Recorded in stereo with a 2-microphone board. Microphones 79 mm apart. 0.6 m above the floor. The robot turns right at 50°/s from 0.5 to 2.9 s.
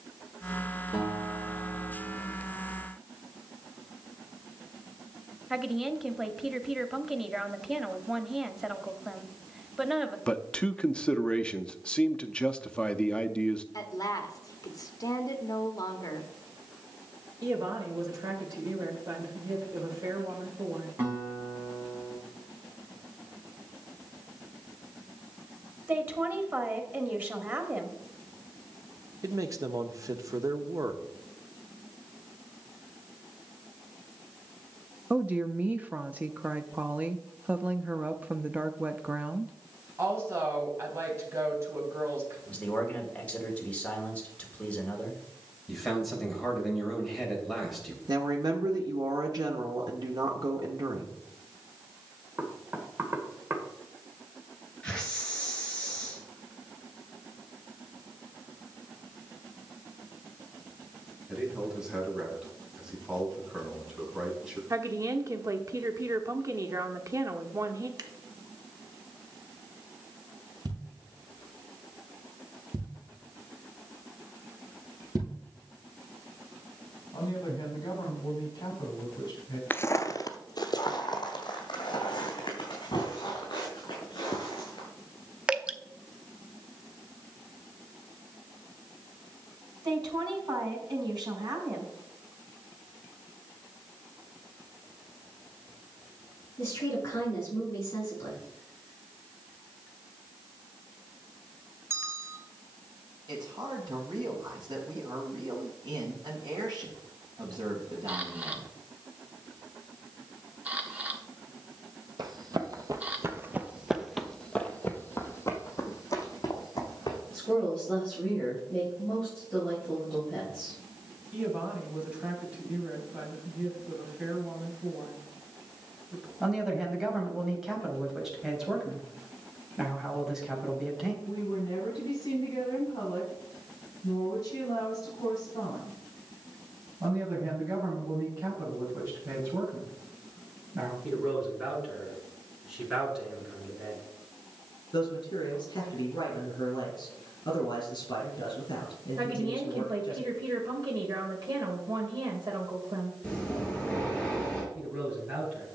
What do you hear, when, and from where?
0.9 s a guitar: 160° right, 3.5 m; by 2.2 s 95° right, 3.5 m
5.5 s a woman speaking: 5° right (ahead or behind), 1.0 m
10.3 s a man speaking: 15° left (ahead or behind), 0.5 m
13.7 s a woman speaking: 50° left (ahead or behind), 1.4 m
17.4 s a woman speaking: 50° right (ahead or behind), 3 m
21.0 s a guitar: 25° right (ahead or behind), 5 m
25.9 s a woman speaking: 25° right (ahead or behind), 1.4 m
29.2 s a man speaking: 45° right (ahead or behind), 0.8 m
35.1 s a woman speaking: 20° right (ahead or behind), 0.6 m
40.0 s a woman speaking: 35° right (ahead or behind), 3.5 m
42.5 s a man speaking: 20° left (ahead or behind), 2 m
45.7 s a man speaking: centre (ahead or behind), 3 m
48.1 s a woman speaking: 60° right (ahead or behind), 1.2 m
52.4 s knocking: 30° right (ahead or behind), 1.8 m
54.8 s a hiss: 15° left (ahead or behind), 3.5 m
61.3 s a man speaking: 10° right (ahead or behind), 4 m
64.7 s a woman speaking: 40° right (ahead or behind), 1.1 m
68.0 s scissors: 55° right (ahead or behind), 1.1 m
70.7 s a thud: 50° right (ahead or behind), 6 m
77.1 s a man speaking: 60° left (ahead or behind), 4 m
79.7 s footsteps: 25° left (ahead or behind), 0.6 m; by 84.9 s 70° left (ahead or behind), 5 m
85.5 s dripping: 15° right (ahead or behind), 0.6 m
89.8 s a woman speaking: 60° right (ahead or behind), 4 m
96.6 s a woman speaking: 40° left (ahead or behind), 6 m
101.9 s a bell: 30° right (ahead or behind), 0.9 m
103.3 s a man speaking: 60° right (ahead or behind), 3 m
108.1 s a camera shutter: 20° right (ahead or behind), 1.4 m
112.2 s running footsteps: 60° right (ahead or behind), 1.4 m; by 117.2 s 50° left (ahead or behind), 2.5 m
117.3 s a woman speaking: 10° left (ahead or behind), 3.5 m
121.3 s a woman speaking: 20° right (ahead or behind), 4 m
126.4 s a man speaking: 5° right (ahead or behind), 3.5 m
131.2 s a woman speaking: 55° left (ahead or behind), 6 m
137.0 s a man speaking: 35° right (ahead or behind), 4 m
141.0 s a man speaking: 5° right (ahead or behind), 6 m
144.9 s a man speaking: 70° left (ahead or behind), 5 m
149.2 s a woman speaking: 55° right (ahead or behind), 2.5 m
153.2 s breathing: 15° left (ahead or behind), 3.5 m
154.8 s a man speaking: 20° right (ahead or behind), 5.5 m